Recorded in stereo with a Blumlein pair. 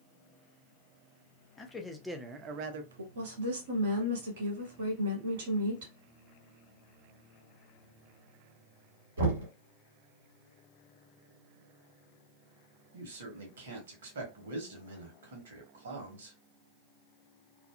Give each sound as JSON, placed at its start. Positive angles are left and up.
{"t": 1.6, "sound": "a man speaking", "azimuth_deg": 10, "distance_m": 0.8}
{"t": 3.1, "sound": "a woman speaking", "azimuth_deg": -65, "distance_m": 1.3}
{"t": 9.2, "sound": "knocking", "azimuth_deg": -65, "distance_m": 1.3}
{"t": 12.9, "sound": "a man speaking", "azimuth_deg": -65, "distance_m": 1.1}